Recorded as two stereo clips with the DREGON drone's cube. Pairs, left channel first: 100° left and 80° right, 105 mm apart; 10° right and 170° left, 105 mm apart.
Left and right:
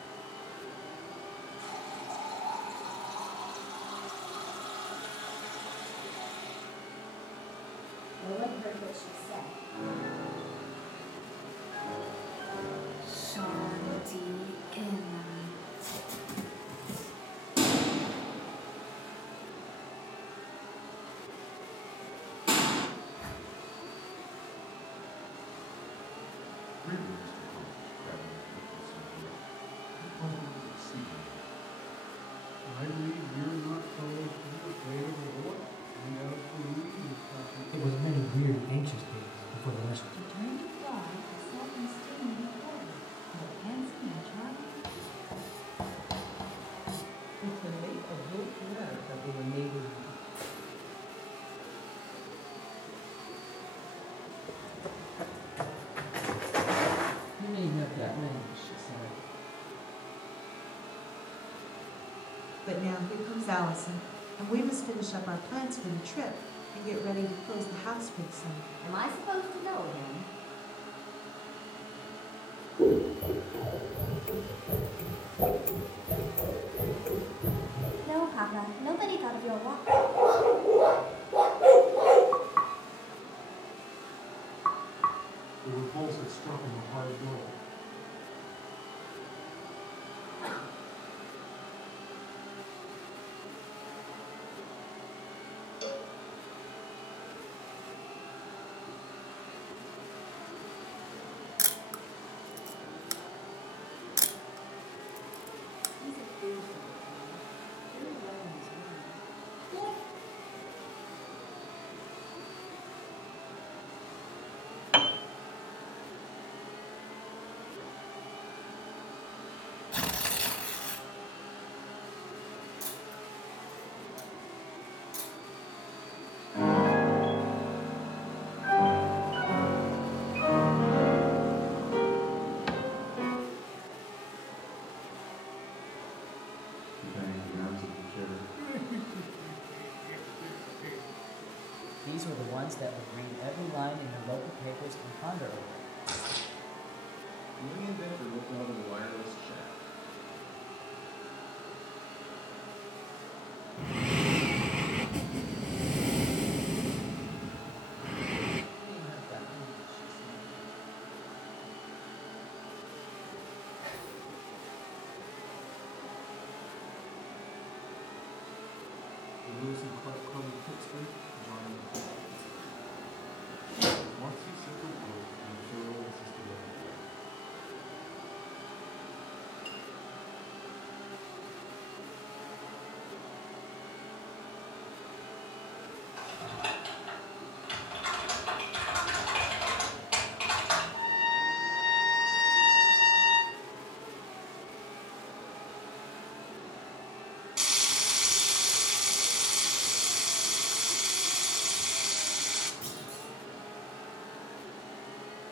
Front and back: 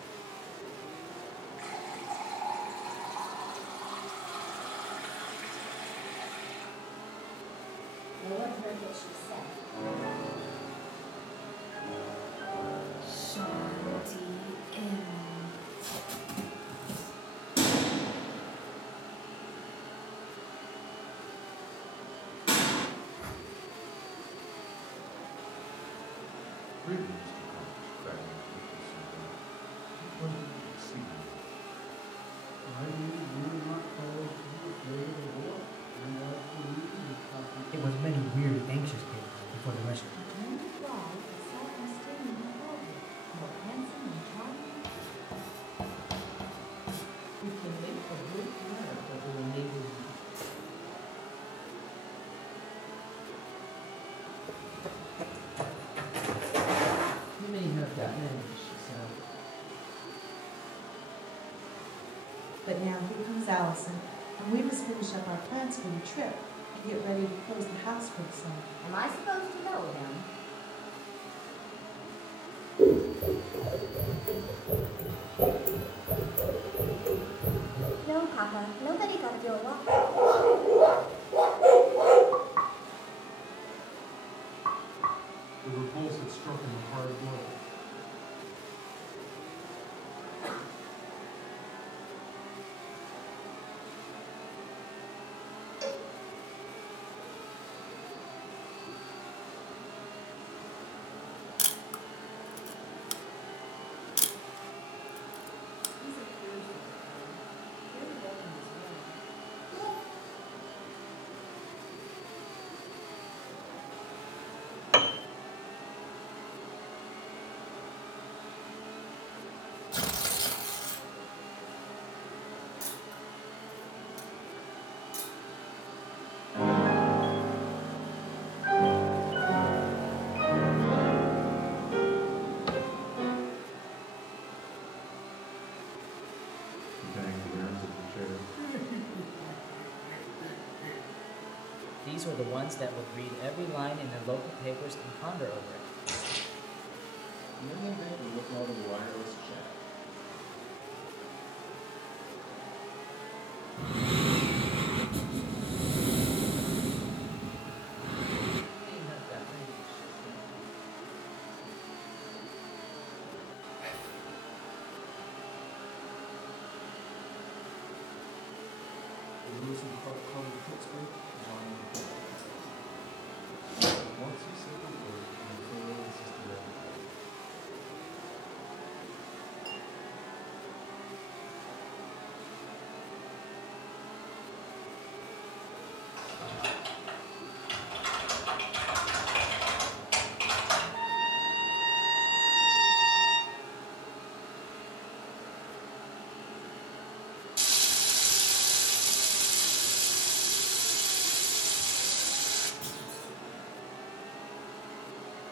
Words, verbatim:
No one heard what she said. Shanti in. Really, Mister Punch, Batman wasn't exceeding. I believe you're not close to the afraid of the Lord, and as for you, it was many weird, anxious days before the rescue. The tiny frog sat and stood in the water, more handsome and charming. We can make a good love that will enable you. You may have that many, she said. But now here comes Allison, and we must finish up our plans for the trip. Get ready to close the house for the summer. Am I supposed to go then? No, Papa. Nobody got your walk. The repulse had struck him a hard blow. These were the ones that would read every line in their local papers and ponder over it. You may be able to look out of the wireless chat. The news in Clark Pittsburgh. Once you said the word, you feel this is the way.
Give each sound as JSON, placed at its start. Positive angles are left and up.
{"t": 1.6, "sound": "a running tap", "azimuth_deg": -105, "distance_m": 4.0}
{"t": 8.2, "sound": "a woman speaking", "azimuth_deg": 175, "distance_m": 5.5}
{"t": 9.7, "sound": "a piano", "azimuth_deg": -75, "distance_m": 3.5}
{"t": 13.0, "sound": "a woman speaking", "azimuth_deg": 5, "distance_m": 1.3}
{"t": 15.5, "sound": "tape being pulled", "azimuth_deg": 155, "distance_m": 2.0}
{"t": 17.6, "sound": "a pop", "azimuth_deg": -45, "distance_m": 3.0}
{"t": 23.2, "sound": "a whoosh", "azimuth_deg": 150, "distance_m": 1.8}
{"t": 26.8, "sound": "a man speaking", "azimuth_deg": 140, "distance_m": 1.7}
{"t": 32.6, "sound": "a man speaking", "azimuth_deg": -20, "distance_m": 3.0}
{"t": 37.7, "sound": "a man speaking", "azimuth_deg": 105, "distance_m": 1.8}
{"t": 40.1, "sound": "a woman speaking", "azimuth_deg": 175, "distance_m": 1.8}
{"t": 44.8, "sound": "writing", "azimuth_deg": 45, "distance_m": 1.2}
{"t": 47.4, "sound": "a woman speaking", "azimuth_deg": -25, "distance_m": 3.0}
{"t": 50.4, "sound": "a gunshot", "azimuth_deg": 175, "distance_m": 3.0}
{"t": 54.5, "sound": "footsteps", "azimuth_deg": 115, "distance_m": 0.8}
{"t": 57.4, "sound": "a woman speaking", "azimuth_deg": -80, "distance_m": 2.5}
{"t": 62.7, "sound": "a woman speaking", "azimuth_deg": -165, "distance_m": 1.9}
{"t": 68.8, "sound": "a woman speaking", "azimuth_deg": -65, "distance_m": 1.9}
{"t": 72.8, "sound": "scissors", "azimuth_deg": 180, "distance_m": 1.2}
{"t": 78.1, "sound": "a woman speaking", "azimuth_deg": -60, "distance_m": 1.5}
{"t": 79.9, "sound": "a dog barking", "azimuth_deg": -155, "distance_m": 5.0}
{"t": 82.3, "sound": "knocking", "azimuth_deg": -175, "distance_m": 1.4}
{"t": 85.6, "sound": "a man speaking", "azimuth_deg": 150, "distance_m": 4.0}
{"t": 90.2, "sound": "a sneeze", "azimuth_deg": 45, "distance_m": 1.7}
{"t": 95.8, "sound": "a cowbell", "azimuth_deg": 115, "distance_m": 0.8}
{"t": 101.6, "sound": "a camera shutter", "azimuth_deg": -20, "distance_m": 0.6}
{"t": 106.0, "sound": "a woman speaking", "azimuth_deg": -120, "distance_m": 1.8}
{"t": 109.7, "sound": "a child speaking", "azimuth_deg": -70, "distance_m": 2.0}
{"t": 114.9, "sound": "a piano", "azimuth_deg": -140, "distance_m": 0.6}
{"t": 119.9, "sound": "tearing paper", "azimuth_deg": 25, "distance_m": 0.8}
{"t": 122.8, "sound": "a camera shutter", "azimuth_deg": -135, "distance_m": 4.0}
{"t": 126.5, "sound": "a piano", "azimuth_deg": 165, "distance_m": 4.5}
{"t": 132.7, "sound": "a cupboard door", "azimuth_deg": 15, "distance_m": 0.6}
{"t": 137.0, "sound": "a man speaking", "azimuth_deg": -110, "distance_m": 4.0}
{"t": 138.6, "sound": "laughter", "azimuth_deg": -55, "distance_m": 2.0}
{"t": 142.1, "sound": "a man speaking", "azimuth_deg": -100, "distance_m": 1.1}
{"t": 146.1, "sound": "a splash", "azimuth_deg": -20, "distance_m": 3.0}
{"t": 147.6, "sound": "a man speaking", "azimuth_deg": -45, "distance_m": 2.5}
{"t": 153.8, "sound": "breathing", "azimuth_deg": -160, "distance_m": 0.8}
{"t": 158.7, "sound": "a woman speaking", "azimuth_deg": 105, "distance_m": 1.5}
{"t": 163.8, "sound": "whispering", "azimuth_deg": -100, "distance_m": 2.0}
{"t": 169.5, "sound": "a man speaking", "azimuth_deg": -10, "distance_m": 2.0}
{"t": 171.9, "sound": "a whoosh", "azimuth_deg": 180, "distance_m": 4.5}
{"t": 174.0, "sound": "a man speaking", "azimuth_deg": -10, "distance_m": 1.7}
{"t": 179.7, "sound": "a clink", "azimuth_deg": 130, "distance_m": 2.5}
{"t": 186.2, "sound": "typing on a keyboard", "azimuth_deg": -160, "distance_m": 4.5}
{"t": 190.9, "sound": "a trumpet", "azimuth_deg": 145, "distance_m": 2.0}
{"t": 197.6, "sound": "frying", "azimuth_deg": -160, "distance_m": 1.0}
{"t": 202.8, "sound": "a clunk", "azimuth_deg": 160, "distance_m": 5.5}